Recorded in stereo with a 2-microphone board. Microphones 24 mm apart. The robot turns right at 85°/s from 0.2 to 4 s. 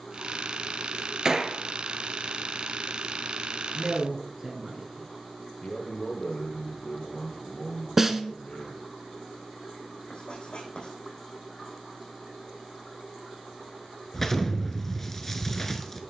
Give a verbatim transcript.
Hello, Assalamu alaikum. Yeah, I know that it is the one moment there.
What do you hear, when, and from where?
1.2 s a gunshot: 40° right (ahead or behind), 0.7 m; by 1.6 s 20° right (ahead or behind), 0.7 m
3.7 s a woman speaking: 25° right (ahead or behind), 1.2 m; by 5.1 s 20° right (ahead or behind), 1.2 m
5.6 s a man speaking: 50° left (ahead or behind), 2.5 m
8.0 s a snare drum: 15° right (ahead or behind), 0.6 m
10.1 s writing: 50° left (ahead or behind), 3.5 m
14.1 s an explosion: 15° left (ahead or behind), 0.8 m